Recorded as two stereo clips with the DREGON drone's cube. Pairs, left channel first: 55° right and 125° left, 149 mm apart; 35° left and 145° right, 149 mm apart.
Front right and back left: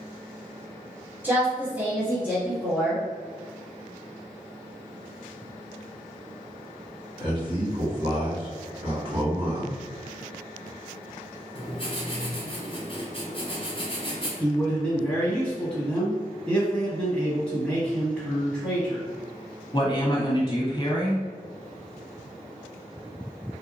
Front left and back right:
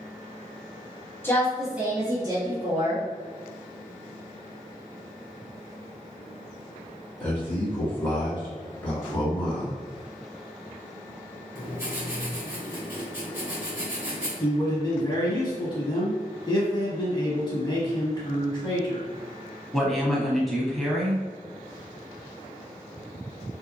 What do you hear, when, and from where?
1.2 s a woman speaking: 75° left, 1.0 m; by 3.0 s 155° right, 1.4 m
7.2 s a man speaking: 105° left, 1.9 m
11.6 s writing: 85° right, 1.4 m
14.4 s a man speaking: 20° left, 1.7 m
19.7 s a woman speaking: 55° right, 1.2 m